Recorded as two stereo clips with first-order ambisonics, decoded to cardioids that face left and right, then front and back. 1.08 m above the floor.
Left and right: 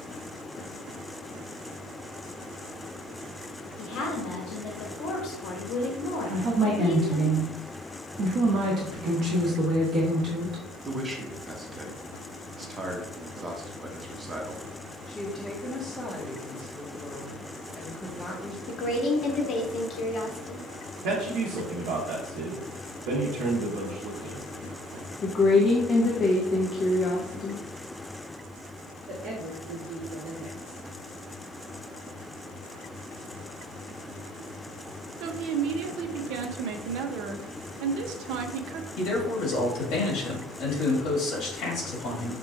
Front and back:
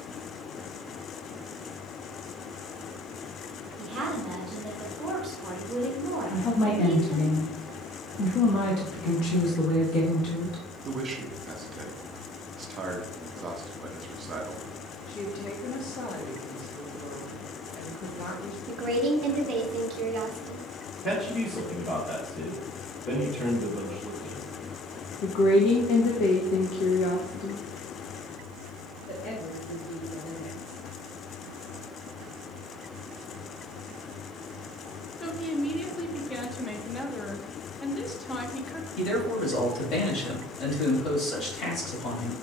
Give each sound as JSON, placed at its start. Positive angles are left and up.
{"t": 3.8, "sound": "a woman speaking", "azimuth_deg": 95, "distance_m": 1.0}
{"t": 6.3, "sound": "a woman speaking", "azimuth_deg": -30, "distance_m": 1.0}
{"t": 10.8, "sound": "a man speaking", "azimuth_deg": -150, "distance_m": 0.6}
{"t": 15.1, "sound": "a woman speaking", "azimuth_deg": 5, "distance_m": 0.9}
{"t": 18.7, "sound": "a woman speaking", "azimuth_deg": 130, "distance_m": 0.8}
{"t": 21.0, "sound": "a man speaking", "azimuth_deg": -65, "distance_m": 1.0}
{"t": 25.2, "sound": "a woman speaking", "azimuth_deg": 20, "distance_m": 0.6}
{"t": 29.1, "sound": "a woman speaking", "azimuth_deg": -20, "distance_m": 1.4}
{"t": 35.2, "sound": "a woman speaking", "azimuth_deg": -75, "distance_m": 0.6}
{"t": 39.0, "sound": "a man speaking", "azimuth_deg": 50, "distance_m": 1.7}